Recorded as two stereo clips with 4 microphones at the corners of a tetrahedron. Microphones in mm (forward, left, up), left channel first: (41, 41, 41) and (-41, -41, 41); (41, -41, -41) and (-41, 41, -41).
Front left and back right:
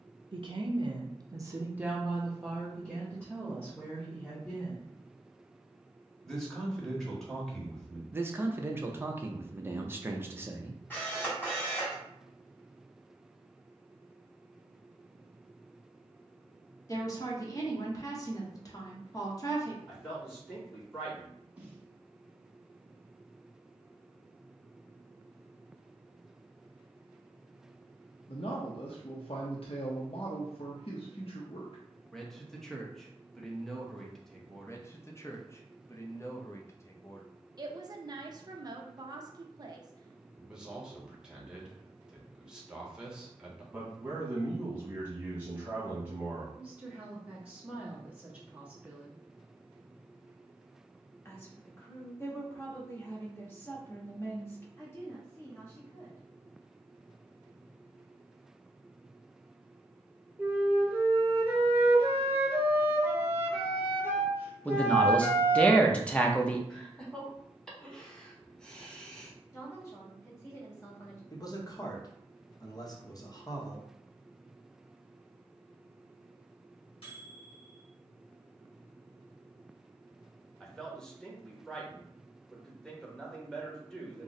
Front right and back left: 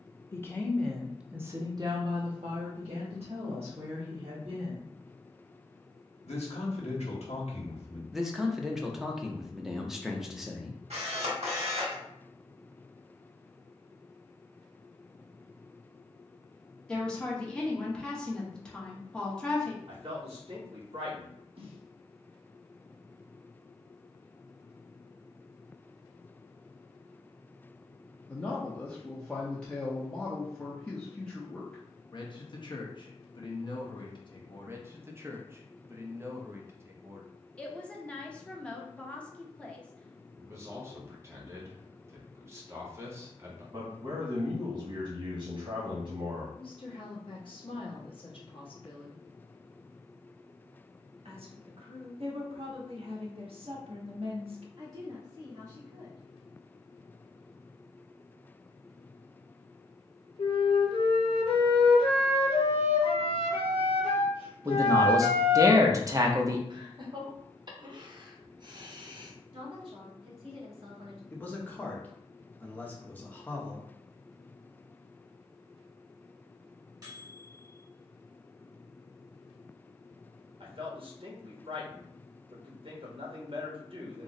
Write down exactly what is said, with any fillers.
He came in, and sitting down by the fire began to tell us where he had been. This confidential talking with This confidential talking with Madame, strange to say, There was hardly anyone passing at the time. All traffic. I felt distinctly frightened. The novelist will find the tale a model for his future work. Read to the church, but in no hurry to take order. Read to the church, but in no hurry to take order. It was a nice, remote, bosky place. It was also pretended that Gustavus had... But where are the mules we are to use in traveling tomorrow? Mister Halifax smiled at such a possibility. As for the crew, they were probably having their supper in the men's... I do not see how she could. Would the Nautilus dare to tackle the... Jean Valjean had seated himself on a... It was a cart, unless it was a hovel. I felt distinctly frightened, but could think of nothing better to do than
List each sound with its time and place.
0.3 s a woman speaking: 105° right, 0.8 m; by 4.9 s 115° left, 2 m
6.2 s a man speaking: 40° right, 1.2 m
8.1 s a man speaking: 145° right, 0.5 m
10.9 s a camera shutter: 120° left, 1.4 m
16.9 s a woman speaking: 30° left, 0.9 m
19.9 s a man speaking: 115° left, 2 m
21.6 s a snare drum: 150° left, 1.0 m
28.3 s a man speaking: 35° left, 0.6 m
32.1 s a man speaking: 40° right, 0.8 m
34.6 s a man speaking: 90° left, 0.6 m
37.6 s a woman speaking: 115° right, 0.6 m
40.4 s a man speaking: 155° left, 0.9 m
43.7 s a man speaking: 155° left, 1.0 m
46.6 s a woman speaking: 60° right, 1.1 m
51.2 s a woman speaking: 115° left, 1.0 m
54.8 s a woman speaking: 100° left, 1.0 m
60.4 s a flute: 65° right, 0.8 m
64.7 s a man speaking: 120° left, 0.6 m
66.7 s laughter: 125° left, 0.9 m
69.5 s a woman speaking: 105° left, 1.8 m
71.3 s a man speaking: 20° left, 0.8 m
77.0 s a microwave: 75° left, 1.5 m
80.6 s a man speaking: 130° left, 0.9 m